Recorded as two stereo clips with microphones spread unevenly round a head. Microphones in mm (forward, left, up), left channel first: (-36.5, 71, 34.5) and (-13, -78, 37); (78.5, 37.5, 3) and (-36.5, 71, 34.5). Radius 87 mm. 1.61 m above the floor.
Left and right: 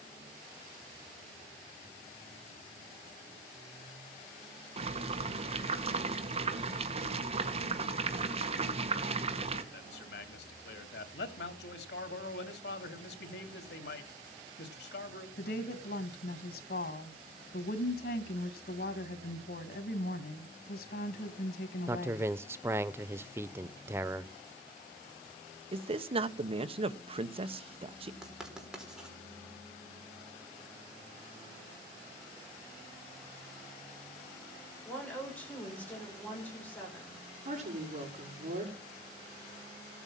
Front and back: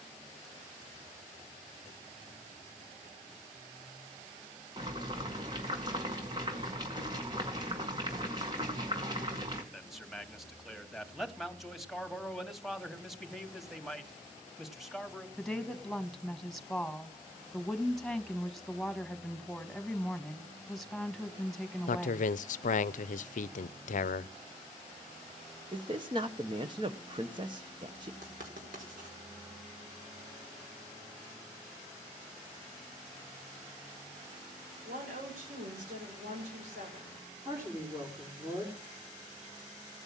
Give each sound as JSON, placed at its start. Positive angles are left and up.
{"t": 4.8, "sound": "boiling", "azimuth_deg": -130, "distance_m": 1.7}
{"t": 9.7, "sound": "a man speaking", "azimuth_deg": 80, "distance_m": 2.5}
{"t": 15.4, "sound": "a woman speaking", "azimuth_deg": 75, "distance_m": 2.5}
{"t": 21.9, "sound": "a man speaking", "azimuth_deg": -5, "distance_m": 0.6}
{"t": 25.7, "sound": "a man speaking", "azimuth_deg": -130, "distance_m": 1.2}
{"t": 28.2, "sound": "writing", "azimuth_deg": -165, "distance_m": 4.0}
{"t": 34.9, "sound": "a woman speaking", "azimuth_deg": 180, "distance_m": 8.5}
{"t": 37.5, "sound": "a woman speaking", "azimuth_deg": -120, "distance_m": 5.5}